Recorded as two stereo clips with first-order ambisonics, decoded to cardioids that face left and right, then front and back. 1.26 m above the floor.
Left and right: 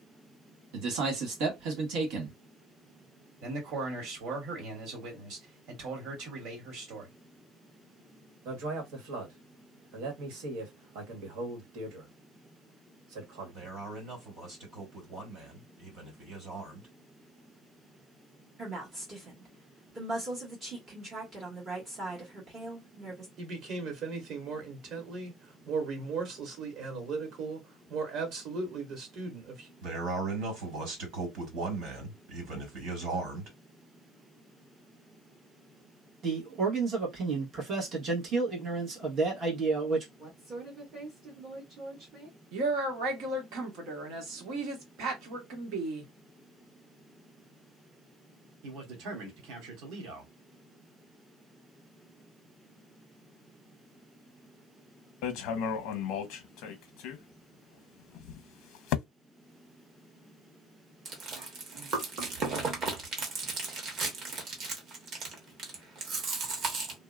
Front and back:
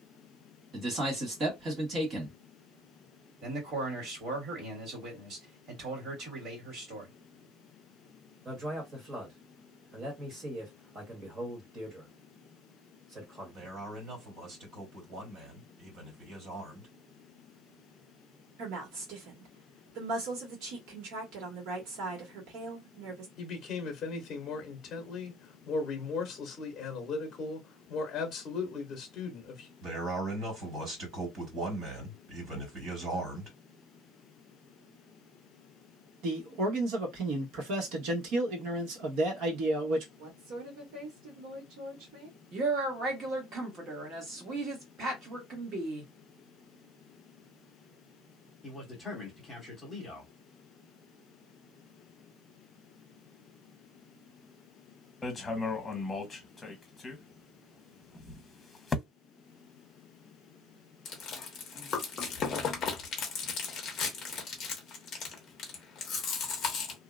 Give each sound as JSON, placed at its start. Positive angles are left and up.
{"t": 0.7, "sound": "a man speaking", "azimuth_deg": -115, "distance_m": 1.5}
{"t": 3.4, "sound": "a man speaking", "azimuth_deg": -125, "distance_m": 1.7}
{"t": 8.4, "sound": "a man speaking", "azimuth_deg": -115, "distance_m": 1.3}
{"t": 13.5, "sound": "a man speaking", "azimuth_deg": -130, "distance_m": 1.8}
{"t": 18.6, "sound": "a woman speaking", "azimuth_deg": -155, "distance_m": 1.4}
{"t": 23.4, "sound": "a man speaking", "azimuth_deg": -55, "distance_m": 1.0}
{"t": 29.8, "sound": "a man speaking", "azimuth_deg": -125, "distance_m": 1.9}
{"t": 36.2, "sound": "a man speaking", "azimuth_deg": -150, "distance_m": 1.1}
{"t": 40.1, "sound": "a woman speaking", "azimuth_deg": -155, "distance_m": 1.4}
{"t": 42.5, "sound": "a woman speaking", "azimuth_deg": -125, "distance_m": 1.2}
{"t": 48.6, "sound": "a man speaking", "azimuth_deg": -80, "distance_m": 1.1}
{"t": 55.2, "sound": "hammering", "azimuth_deg": 75, "distance_m": 0.8}
{"t": 61.0, "sound": "chewing", "azimuth_deg": -50, "distance_m": 0.8}